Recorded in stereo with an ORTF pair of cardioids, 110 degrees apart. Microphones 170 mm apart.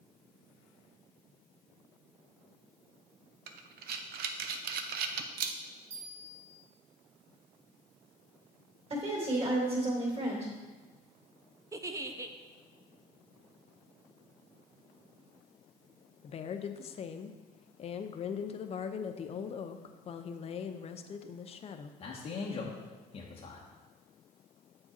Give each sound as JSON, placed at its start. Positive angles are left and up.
{"t": 3.5, "sound": "breathing", "azimuth_deg": -70, "distance_m": 0.7}
{"t": 5.9, "sound": "a bell", "azimuth_deg": -20, "distance_m": 2.0}
{"t": 8.9, "sound": "a woman speaking", "azimuth_deg": -35, "distance_m": 2.5}
{"t": 11.7, "sound": "a giggle", "azimuth_deg": -20, "distance_m": 0.5}
{"t": 16.2, "sound": "a woman speaking", "azimuth_deg": 35, "distance_m": 0.6}
{"t": 22.0, "sound": "a man speaking", "azimuth_deg": 40, "distance_m": 1.0}